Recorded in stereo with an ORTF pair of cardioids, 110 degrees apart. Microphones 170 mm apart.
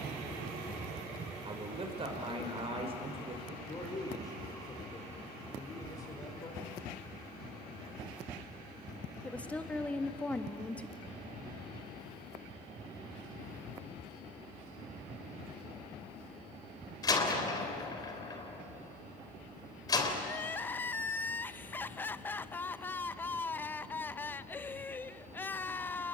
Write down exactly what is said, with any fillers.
I will lift up mine eyes unto the, your leading. It was still early in the forenoon.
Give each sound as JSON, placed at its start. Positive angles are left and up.
{"t": 1.4, "sound": "a man speaking", "azimuth_deg": -35, "distance_m": 5.5}
{"t": 3.6, "sound": "a man speaking", "azimuth_deg": 20, "distance_m": 4.0}
{"t": 9.2, "sound": "a woman speaking", "azimuth_deg": 10, "distance_m": 1.9}
{"t": 17.0, "sound": "a door slam", "azimuth_deg": 25, "distance_m": 4.0}
{"t": 20.2, "sound": "crying", "azimuth_deg": 10, "distance_m": 0.6}